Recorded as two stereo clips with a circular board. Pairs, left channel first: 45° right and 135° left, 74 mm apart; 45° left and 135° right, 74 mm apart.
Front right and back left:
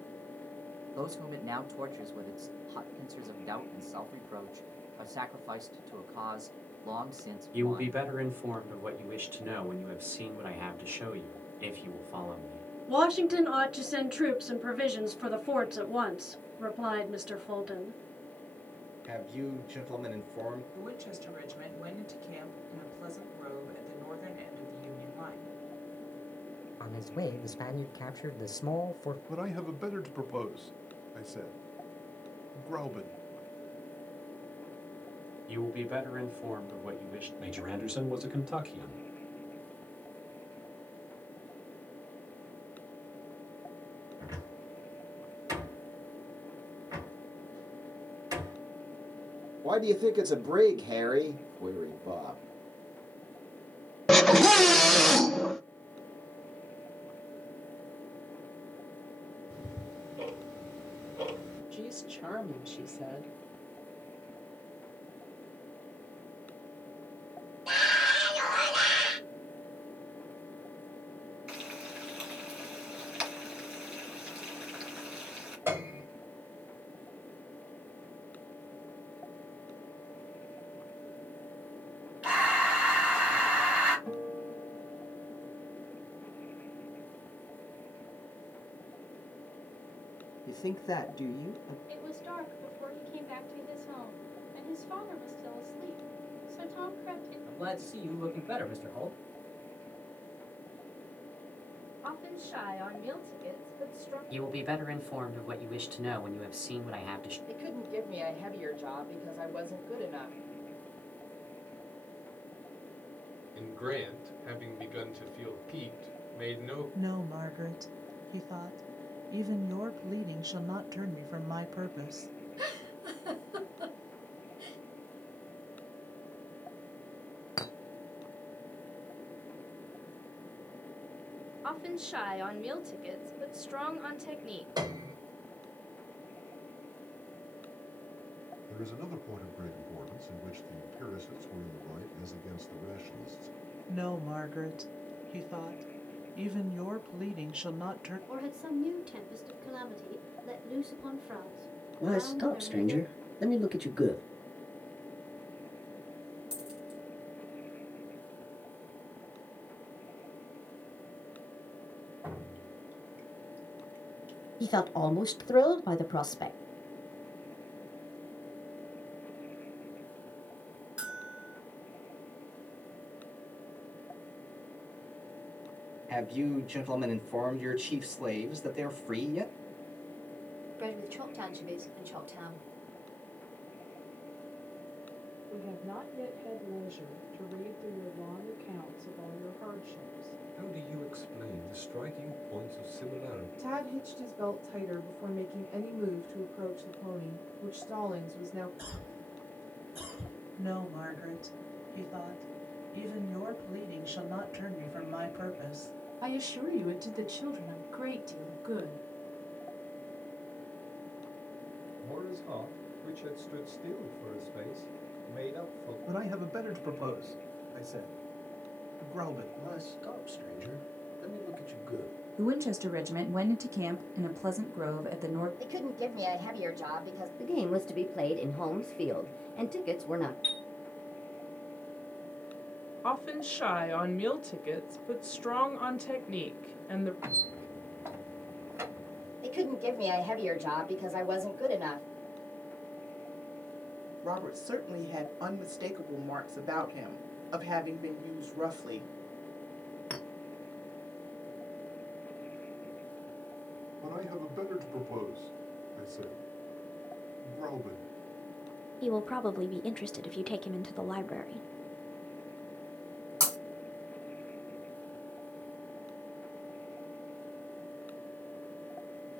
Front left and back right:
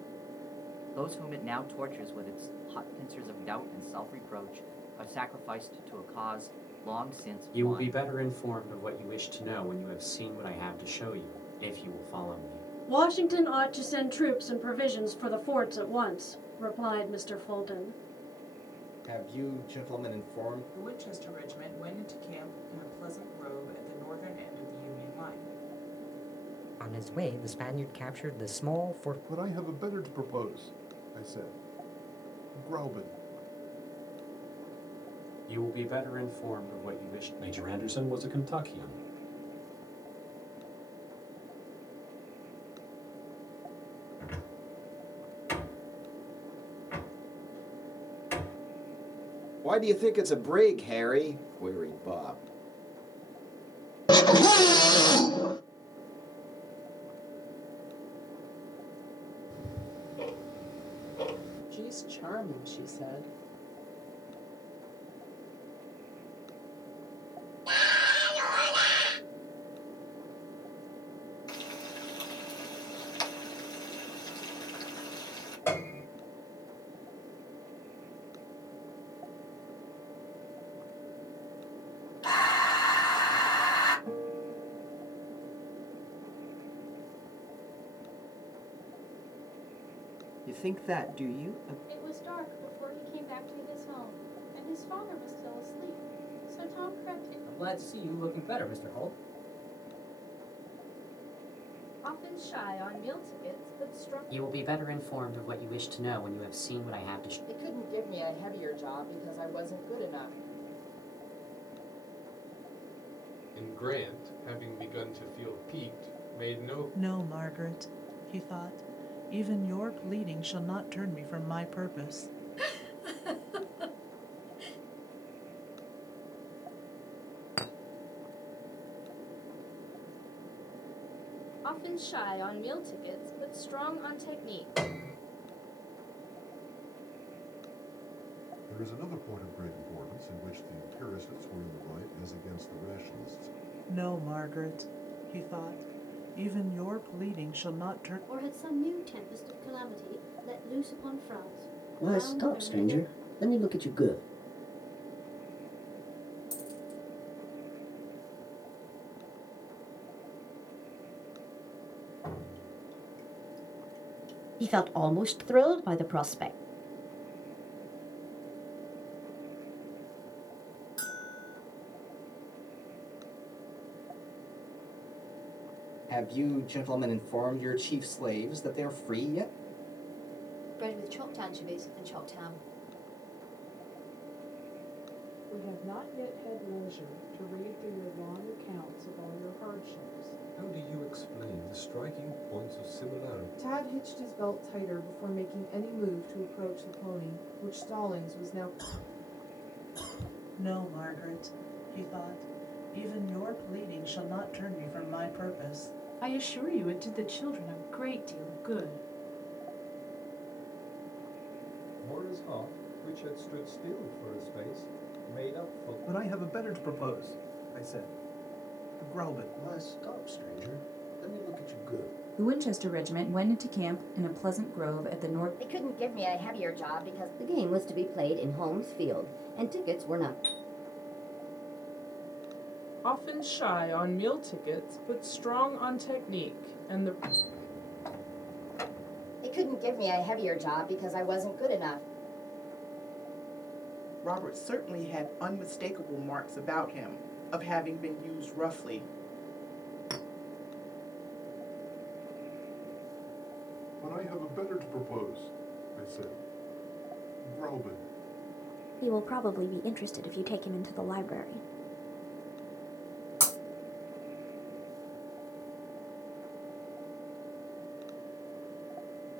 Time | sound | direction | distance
1.0 | a man speaking | 155° left | 0.8 m
7.5 | a man speaking | 80° left | 1.6 m
12.9 | a woman speaking | 60° left | 2.5 m
19.1 | a man speaking | 60° left | 2.5 m
20.7 | a woman speaking | 90° left | 4 m
26.8 | a man speaking | 40° right | 0.5 m
29.3 | a man speaking | 140° right | 0.6 m
35.5 | a man speaking | 70° left | 1.6 m
37.4 | a man speaking | 150° right | 1.4 m
44.2 | a cupboard door | 105° left | 2 m
49.6 | a man speaking | 135° left | 1.0 m
54.1 | a scream | 40° left | 0.8 m
59.5 | ticking | 80° left | 4 m
61.7 | a woman speaking | 60° left | 2.5 m
67.7 | a shout | 140° right | 1.0 m
71.5 | frying | 60° left | 2.5 m
75.7 | a piano | 90° left | 1.2 m
82.2 | breathing | 60° left | 1.6 m
84.1 | a guitar | 135° right | 1.4 m
90.5 | a woman speaking | 65° right | 0.8 m
91.9 | a woman speaking | 85° left | 3.5 m
97.5 | a man speaking | 85° left | 3.5 m
102.0 | a woman speaking | 85° left | 1.7 m
104.3 | a man speaking | 65° left | 2 m
107.5 | a woman speaking | 65° left | 1.3 m
113.5 | a man speaking | 65° left | 4 m
117.0 | a woman speaking | 140° left | 0.6 m
122.6 | a giggle | 140° left | 1.5 m
127.6 | a clink | 15° right | 0.5 m
131.6 | a woman speaking | 55° left | 0.8 m
134.8 | a piano | 135° left | 0.7 m
138.7 | a man speaking | 95° left | 2.5 m
143.9 | a woman speaking | 160° right | 0.7 m
148.3 | a woman speaking | 150° right | 1.6 m
152.0 | a man speaking | 55° left | 2 m
156.5 | a dropped coin | 65° left | 3 m
162.2 | dripping | 75° left | 1.1 m
164.6 | a woman speaking | 55° right | 0.7 m
171.0 | a bell | 60° left | 0.8 m
176.1 | a man speaking | 60° left | 1.9 m
180.8 | a woman speaking | 165° right | 1.7 m
185.5 | a woman speaking | 85° left | 3 m
190.6 | a man speaking | 80° left | 2.5 m
193.6 | a woman speaking | 80° left | 1.9 m
198.8 | a cough | 75° left | 4 m
200.6 | a woman speaking | 100° left | 2.5 m
206.2 | a woman speaking | 120° left | 1.6 m
212.0 | a man speaking | 80° left | 3 m
216.1 | a man speaking | 100° left | 1.0 m
219.6 | a man speaking | 75° left | 3.5 m
222.4 | a woman speaking | straight behind | 0.8 m
225.6 | a woman speaking | 110° left | 1.1 m
227.4 | a woman speaking | 120° right | 0.6 m
230.4 | a chime | 25° left | 0.5 m
233.0 | a woman speaking | 30° left | 0.7 m
237.2 | a squeak | 90° left | 0.6 m
239.4 | a woman speaking | 85° left | 3 m
244.2 | a woman speaking | 125° left | 1.3 m
250.1 | a clink | 115° right | 1.0 m
254.0 | a man speaking | 115° left | 1.6 m
259.0 | a woman speaking | 30° left | 0.5 m
263.4 | breaking glass | 100° left | 3 m